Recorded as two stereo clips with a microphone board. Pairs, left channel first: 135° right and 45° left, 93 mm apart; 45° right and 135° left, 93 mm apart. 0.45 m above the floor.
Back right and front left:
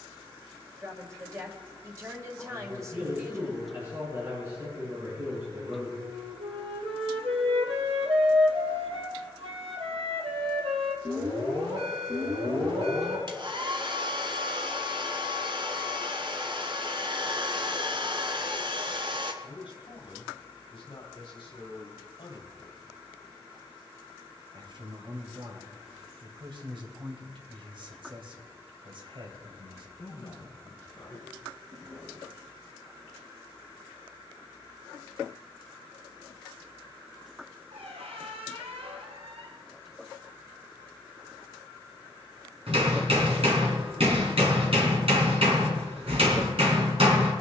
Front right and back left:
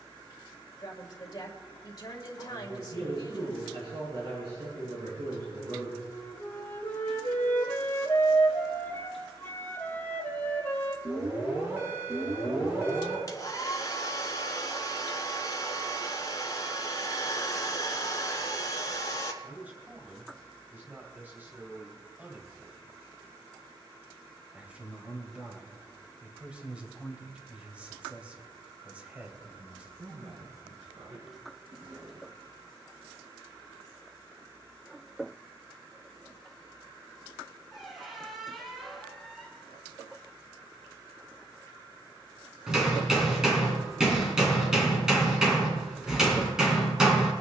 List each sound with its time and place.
0.8 s a woman speaking: 5° right, 2 m
2.5 s a man speaking: 110° left, 5.5 m
6.0 s a flute: 30° left, 2 m
11.1 s an alarm: 70° left, 5 m
13.3 s a hair dryer: 10° left, 1.6 m
19.4 s a man speaking: 155° right, 2.5 m
24.5 s a man speaking: 60° left, 2.5 m
30.0 s a man speaking: 155° left, 4 m
31.7 s a drawer: 120° left, 5.5 m
37.7 s a squeak: 45° left, 1.9 m
42.7 s hammering: 50° left, 3 m